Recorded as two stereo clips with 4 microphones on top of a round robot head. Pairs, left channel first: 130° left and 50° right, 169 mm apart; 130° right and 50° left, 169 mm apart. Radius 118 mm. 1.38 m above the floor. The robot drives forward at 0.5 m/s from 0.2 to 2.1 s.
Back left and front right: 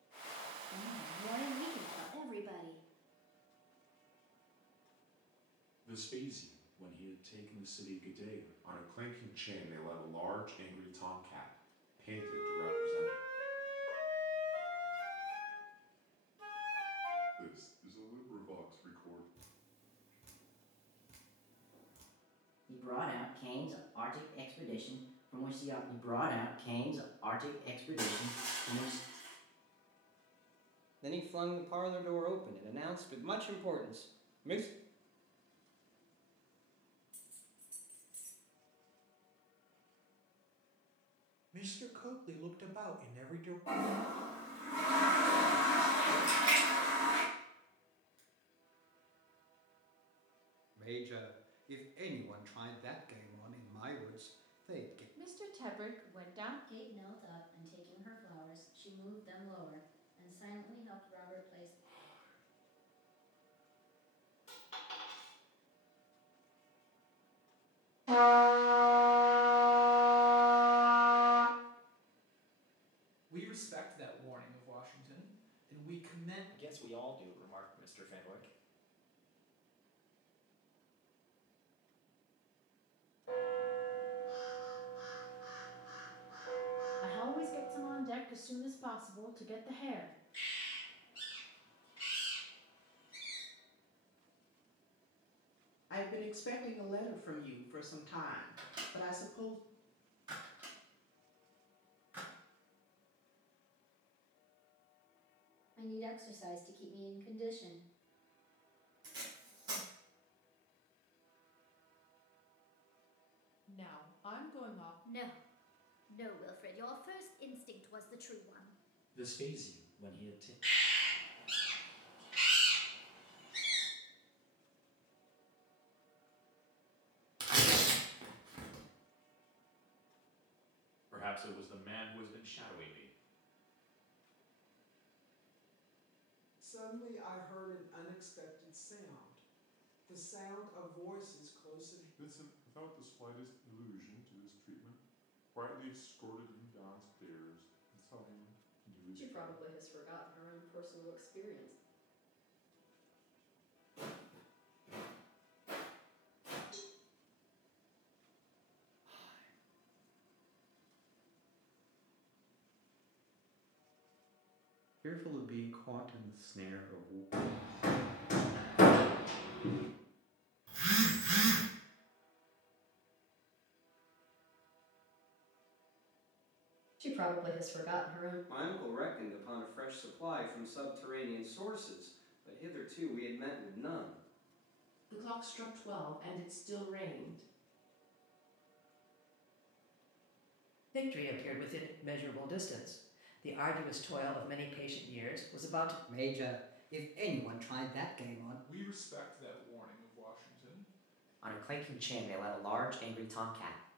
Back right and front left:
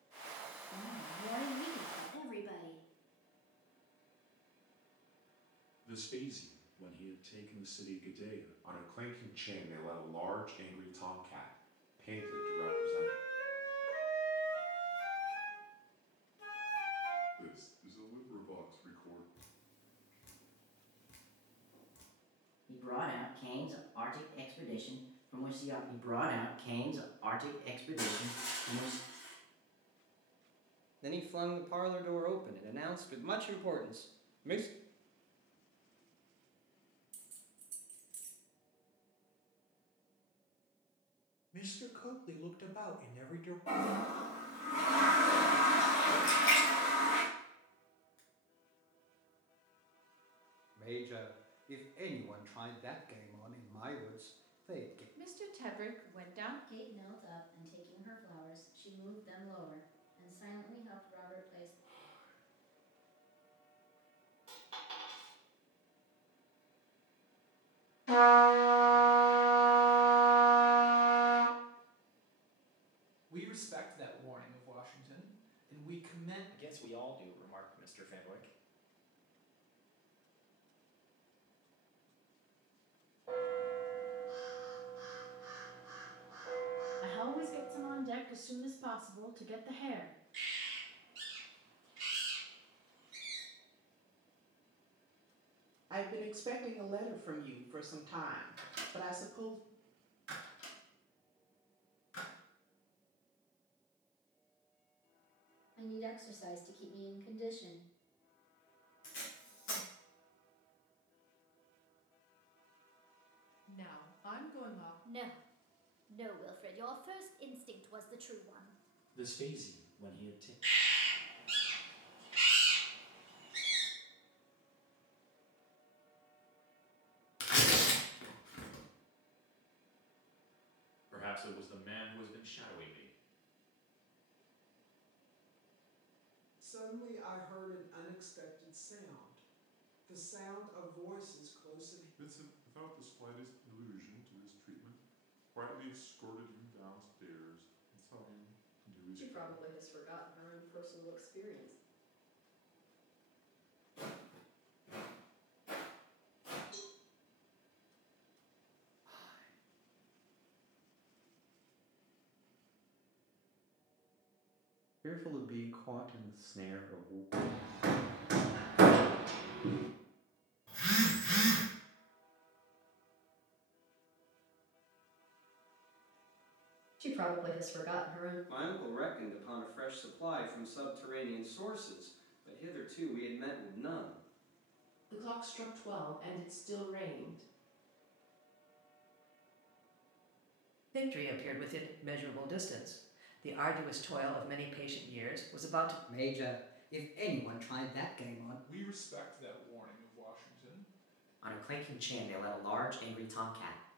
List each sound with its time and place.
0.7 s a woman speaking: 60° right, 0.7 m; by 2.8 s 120° right, 0.7 m
5.8 s a man speaking: 150° right, 1.8 m
8.6 s a man speaking: 5° right, 0.7 m
12.2 s a flute: 115° right, 1.1 m
17.4 s a man speaking: 150° right, 2 m
19.4 s dripping: 105° right, 0.8 m
22.7 s a man speaking: 170° right, 1.6 m
25.9 s a man speaking: 60° left, 1.3 m
28.0 s crushing: 145° right, 1.7 m
31.0 s a man speaking: 5° left, 0.6 m
37.1 s keys jangling: 35° left, 0.8 m
41.5 s a man speaking: 95° right, 0.9 m
43.7 s a toilet flushing: straight behind, 1.1 m
46.2 s a splash: 115° right, 1.2 m
50.8 s a man speaking: 30° right, 0.6 m
55.2 s a woman speaking: 15° left, 0.7 m
56.7 s a woman speaking: 165° right, 1.8 m
61.8 s whispering: 175° left, 1.5 m
64.5 s a dropped coin: 95° left, 1.0 m
68.1 s a trumpet: 125° right, 1.8 m
73.3 s a man speaking: 15° right, 1.2 m
76.5 s a man speaking: 170° right, 0.9 m
83.3 s a bell: 120° left, 0.8 m
87.0 s a woman speaking: 55° left, 0.7 m
90.3 s a bird: 65° left, 1.6 m
95.9 s a woman speaking: 115° left, 0.8 m
98.6 s a microwave: 15° left, 1.0 m
100.4 s a microwave: 130° right, 0.7 m
105.8 s a woman speaking: 150° right, 1.6 m
109.0 s tape being pulled: 115° right, 1.0 m
113.7 s a woman speaking: 170° right, 0.6 m
115.0 s a woman speaking: 110° left, 0.6 m
119.2 s a man speaking: 165° left, 1.7 m
120.6 s a bird: 45° left, 1.0 m
127.4 s tearing paper: 115° right, 0.9 m
131.1 s a man speaking: 150° right, 1.6 m
136.6 s a woman speaking: 70° left, 1.5 m
142.2 s a man speaking: 60° left, 1.0 m
149.2 s a woman speaking: 165° right, 2 m
154.0 s footsteps: 120° right, 1.9 m; by 156.6 s 175° left, 1.8 m
156.7 s a cowbell: 160° right, 2.5 m
159.1 s whispering: 15° right, 0.5 m
165.0 s a man speaking: 20° right, 0.5 m
167.3 s hammering: 80° left, 0.6 m
170.7 s a phone buzzing: 45° right, 0.9 m
177.0 s a woman speaking: straight ahead, 1.5 m
178.5 s a man speaking: 155° right, 2 m
185.1 s a woman speaking: 170° left, 1.7 m
190.9 s a man speaking: 85° left, 0.8 m
196.1 s a man speaking: 95° right, 0.7 m
198.7 s a man speaking: 170° right, 1.2 m
201.4 s a man speaking: 145° right, 0.9 m